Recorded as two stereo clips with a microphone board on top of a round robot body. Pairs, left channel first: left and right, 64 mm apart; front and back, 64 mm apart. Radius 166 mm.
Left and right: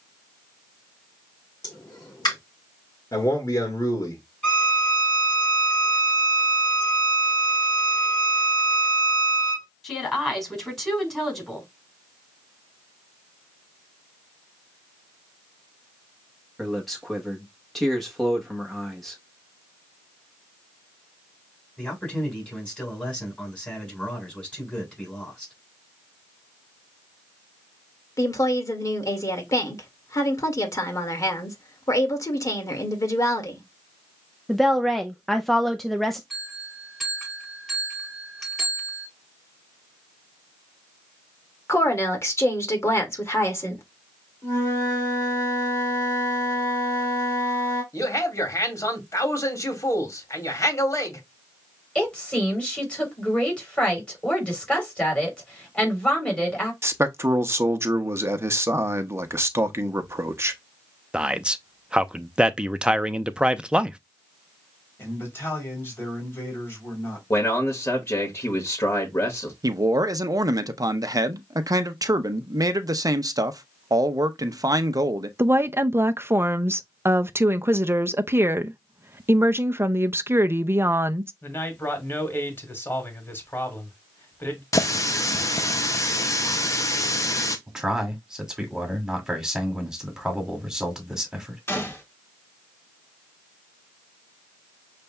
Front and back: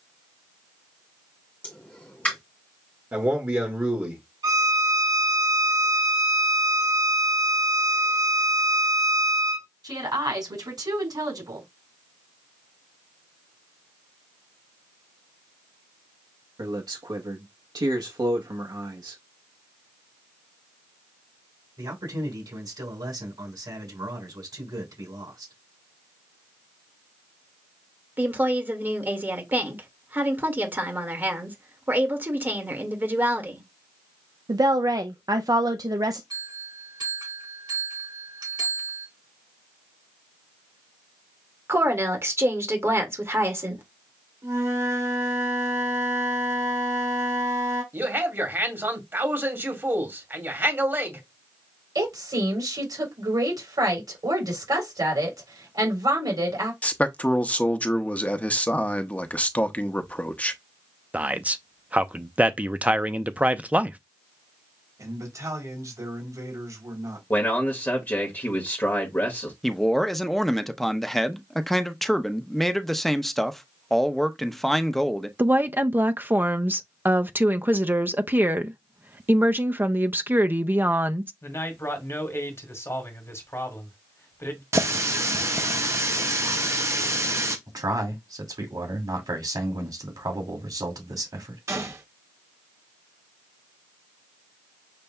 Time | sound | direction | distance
1.6 | a pop | 70° left | 1.3 m
3.1 | a man speaking | 125° left | 1.8 m
4.4 | a violin | 165° left | 5 m
9.8 | a woman speaking | 175° left | 4 m
16.6 | a man speaking | straight behind | 1.1 m
21.8 | a man speaking | 165° left | 4.5 m
28.2 | a woman speaking | 125° left | 1.9 m
34.5 | a woman speaking | straight behind | 0.6 m
36.3 | a bell | straight behind | 1.8 m
41.7 | a woman speaking | 135° left | 2 m
44.4 | a flute | 140° left | 2.5 m
47.9 | a man speaking | 125° left | 2.5 m
52.0 | a woman speaking | 165° left | 4 m
56.8 | a man speaking | 60° right | 1.0 m
61.1 | a man speaking | 145° right | 0.7 m
65.0 | a man speaking | 145° left | 3.5 m
67.3 | a man speaking | 55° left | 1.6 m
69.6 | a man speaking | 85° right | 0.8 m
75.4 | a woman speaking | 130° right | 0.6 m
81.4 | a man speaking | 40° left | 2 m
84.7 | a running tap | 135° left | 0.5 m
87.7 | a man speaking | 170° right | 2 m
91.7 | a gunshot | 145° left | 2 m